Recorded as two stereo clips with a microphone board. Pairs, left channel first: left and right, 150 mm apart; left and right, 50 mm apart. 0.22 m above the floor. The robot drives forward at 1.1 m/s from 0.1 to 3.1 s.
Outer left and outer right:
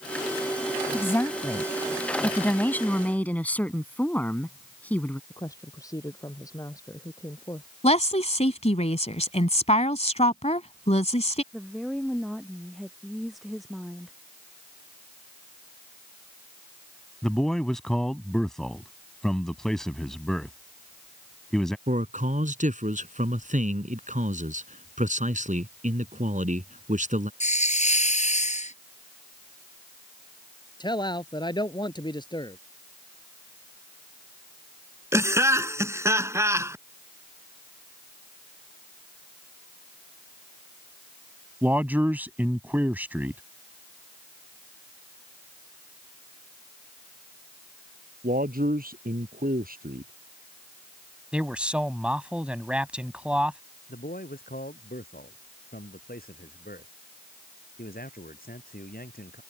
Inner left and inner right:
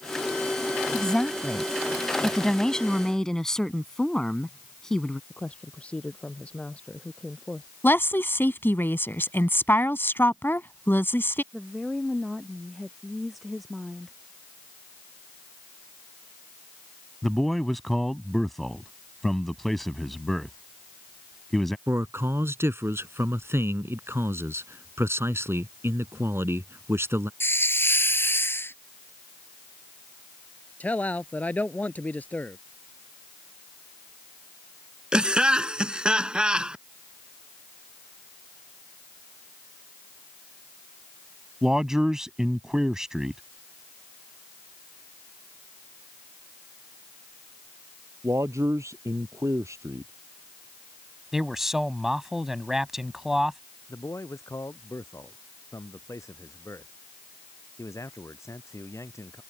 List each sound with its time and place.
0.9 s a woman speaking: 15° left (ahead or behind); by 5.2 s 10° left (ahead or behind)
5.3 s a woman speaking: 20° left (ahead or behind)
7.8 s a woman speaking: 45° left (ahead or behind)
11.5 s a woman speaking: centre (ahead or behind)
17.2 s a man speaking: 5° left (ahead or behind)
21.9 s a man speaking: 60° right (ahead or behind)
27.4 s a hiss: 50° left (ahead or behind)
30.8 s a man speaking: 30° left (ahead or behind)
35.1 s laughter: 20° right (ahead or behind)
41.6 s a man speaking: 10° right (ahead or behind)
48.2 s a man speaking: 80° right
51.3 s a man speaking: 10° right (ahead or behind)
53.9 s a man speaking: 85° left